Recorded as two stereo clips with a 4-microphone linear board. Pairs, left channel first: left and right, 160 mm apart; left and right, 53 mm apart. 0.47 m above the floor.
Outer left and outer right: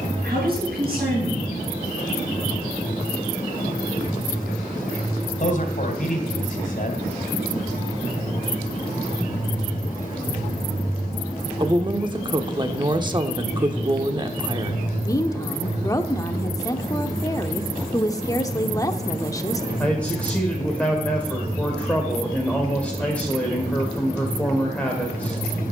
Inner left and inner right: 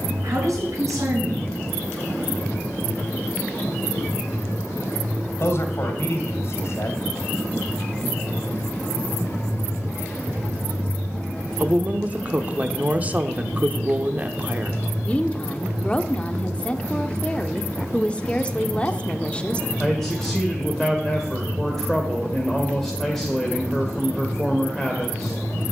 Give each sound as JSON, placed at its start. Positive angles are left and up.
{"t": 0.2, "sound": "a man speaking", "side_deg": -70, "distance_m": 8.0}
{"t": 5.4, "sound": "a man speaking", "side_deg": 60, "distance_m": 2.5}
{"t": 11.6, "sound": "a woman speaking", "side_deg": -30, "distance_m": 0.9}
{"t": 15.1, "sound": "a woman speaking", "side_deg": 20, "distance_m": 0.7}
{"t": 19.8, "sound": "a man speaking", "side_deg": 10, "distance_m": 1.7}